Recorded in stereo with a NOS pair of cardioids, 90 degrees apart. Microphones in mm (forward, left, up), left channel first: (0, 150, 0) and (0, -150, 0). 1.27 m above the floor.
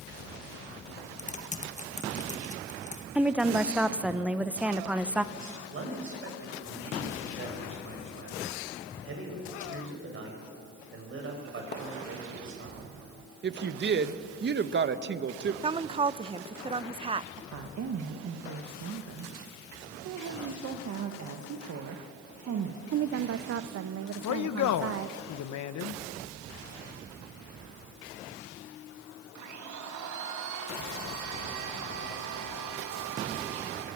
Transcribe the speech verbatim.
Henry Dunbar stopped suddenly with his hand upon his thigh. If you did, you'd have got a tingle too. Someone called to him to put on his hat. Henry Dunbar stopped suddenly with his Where hand you upon going? his thigh. He demanded.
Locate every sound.
1.2 s typing on a keyboard: 25° left, 1.5 m
3.1 s a woman speaking: 5° right, 0.9 m
5.3 s a man speaking: 45° right, 5.5 m
11.7 s a splash: 35° left, 2 m
13.4 s a woman speaking: 35° right, 1.0 m
15.6 s a woman speaking: 20° right, 0.5 m
17.5 s a woman speaking: 60° right, 1.5 m
22.9 s a woman speaking: 50° right, 0.7 m
24.2 s a man speaking: 65° left, 1.0 m
29.4 s a blender: 70° right, 1.9 m